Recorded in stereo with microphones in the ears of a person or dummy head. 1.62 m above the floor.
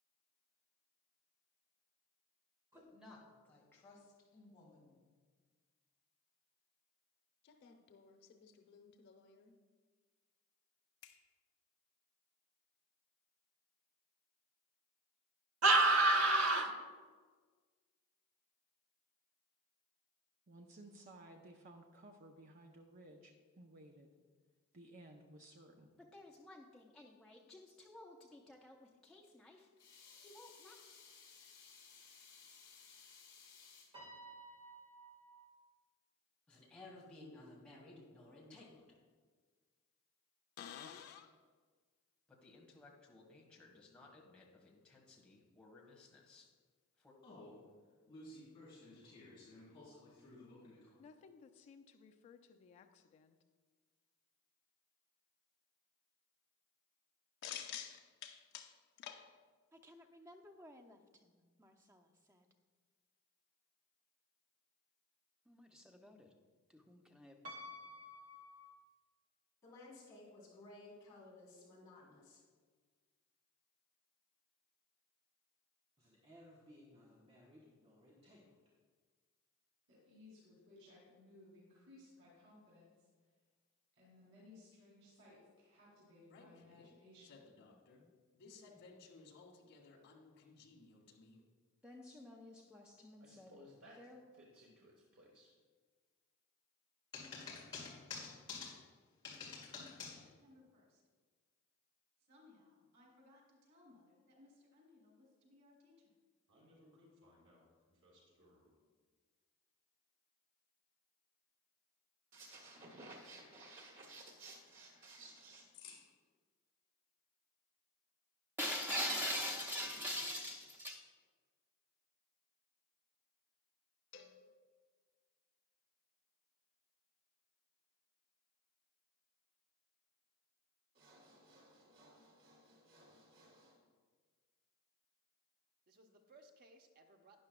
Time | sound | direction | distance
2.7 | a woman speaking | 20° right (ahead or behind) | 1.8 m
7.4 | a woman speaking | 65° left (ahead or behind) | 0.9 m
11.0 | a finger snap | 60° left (ahead or behind) | 0.8 m
15.6 | a scream | 85° right | 0.8 m
20.5 | a woman speaking | 45° right (ahead or behind) | 0.6 m
26.0 | a woman speaking | centre (ahead or behind) | 0.7 m
29.8 | a running tap | 20° left (ahead or behind) | 2.5 m
33.9 | a piano | 30° right (ahead or behind) | 3 m
36.5 | a man speaking | 5° left (ahead or behind) | 3 m
40.6 | a cupboard door | 50° left (ahead or behind) | 0.5 m
42.3 | a man speaking | 5° left (ahead or behind) | 1.4 m
47.2 | a man speaking | 25° left (ahead or behind) | 3.5 m
51.0 | a woman speaking | 40° left (ahead or behind) | 0.6 m
57.4 | crushing | 50° left (ahead or behind) | 0.7 m
59.7 | a woman speaking | 20° right (ahead or behind) | 0.7 m
65.5 | a man speaking | 5° right (ahead or behind) | 0.8 m
67.5 | a piano | 30° right (ahead or behind) | 0.7 m
69.6 | a woman speaking | 15° left (ahead or behind) | 3.5 m
76.0 | a man speaking | 30° right (ahead or behind) | 1.0 m
79.9 | a woman speaking | 70° right (ahead or behind) | 3 m
86.3 | a man speaking | 60° left (ahead or behind) | 1.9 m
91.8 | a woman speaking | 5° right (ahead or behind) | 0.5 m
93.2 | a man speaking | 80° right | 1.2 m
97.1 | typing on a keyboard | 20° left (ahead or behind) | 2 m
100.2 | a woman speaking | 65° right (ahead or behind) | 3.5 m
106.5 | a man speaking | 75° right (ahead or behind) | 4 m
112.3 | a squeak | 45° right (ahead or behind) | 1.6 m
115.7 | a crack | 55° left (ahead or behind) | 3.5 m
118.6 | breaking glass | 15° right (ahead or behind) | 0.8 m
124.1 | a cowbell | 70° left (ahead or behind) | 1.6 m
130.9 | sawing | 65° right (ahead or behind) | 2.5 m
135.9 | a man speaking | 55° right (ahead or behind) | 0.9 m